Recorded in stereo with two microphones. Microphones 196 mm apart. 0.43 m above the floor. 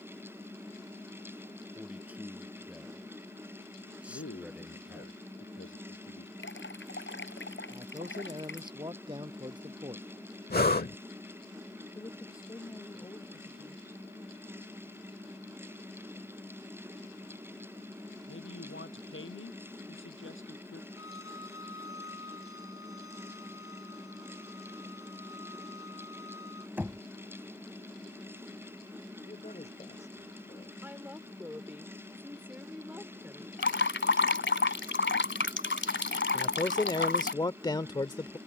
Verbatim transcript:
forty-two down. Really ready. Athos and Aramis walked down towards the port. It looked extraordinarily old. Maybe you want to pay me? He suggested. You've done his best. I love Willoughby. Sincerely loved him. Athos and Aramis walked down towards the port.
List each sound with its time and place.
1.8 s a man speaking: 5° right (ahead or behind)
4.1 s a man speaking: 80° left
6.4 s dripping: 75° left (ahead or behind)
7.7 s a man speaking: 25° right (ahead or behind)
10.5 s breathing: 50° left (ahead or behind)
11.9 s a woman speaking: 15° left (ahead or behind)
18.3 s a man speaking: 85° left
20.9 s a violin: 20° right (ahead or behind)
26.8 s knocking: 10° right (ahead or behind)
29.3 s a man speaking: 35° left (ahead or behind)
30.8 s a woman speaking: 10° right (ahead or behind)
33.6 s dripping: 75° left (ahead or behind)
36.3 s a man speaking: 20° left (ahead or behind)